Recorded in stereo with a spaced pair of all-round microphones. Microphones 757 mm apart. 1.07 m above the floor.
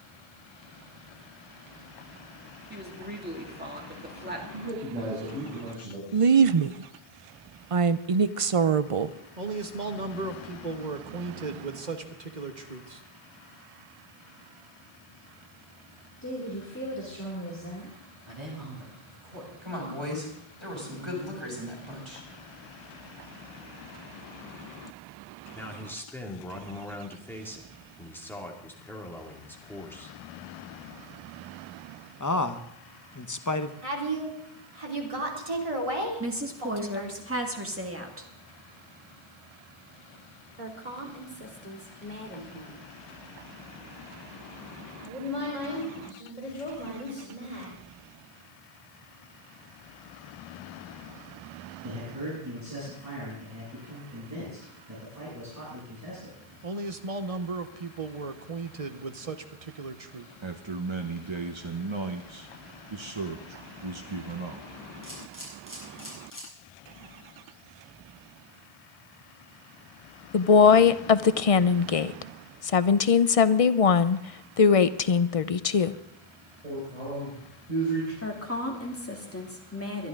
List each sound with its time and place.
2.7 s a woman speaking: 15° right (ahead or behind), 2.5 m
4.5 s a man speaking: 85° right, 6.5 m
6.1 s a woman speaking: 50° right (ahead or behind), 0.7 m
9.4 s a man speaking: 75° right (ahead or behind), 1.5 m
16.2 s a woman speaking: 20° left (ahead or behind), 2.5 m
18.3 s a man speaking: 75° right (ahead or behind), 7.5 m
19.6 s a woman speaking: 40° right (ahead or behind), 6 m
25.6 s a man speaking: 5° left (ahead or behind), 2.5 m
32.2 s a man speaking: 25° left (ahead or behind), 0.9 m
33.8 s a woman speaking: 50° right (ahead or behind), 3 m
36.2 s a woman speaking: 20° right (ahead or behind), 1.9 m
40.6 s a woman speaking: 85° right, 3 m
45.0 s a woman speaking: 55° left (ahead or behind), 4.5 m
51.8 s a man speaking: 20° right (ahead or behind), 7.5 m
56.6 s a man speaking: 50° right (ahead or behind), 1.0 m
60.4 s a man speaking: 40° right (ahead or behind), 0.9 m
65.0 s a camera shutter: 15° left (ahead or behind), 7.5 m
70.3 s a woman speaking: 50° left (ahead or behind), 0.7 m
76.6 s a man speaking: 75° right (ahead or behind), 5.5 m
78.2 s a woman speaking: 20° left (ahead or behind), 2.5 m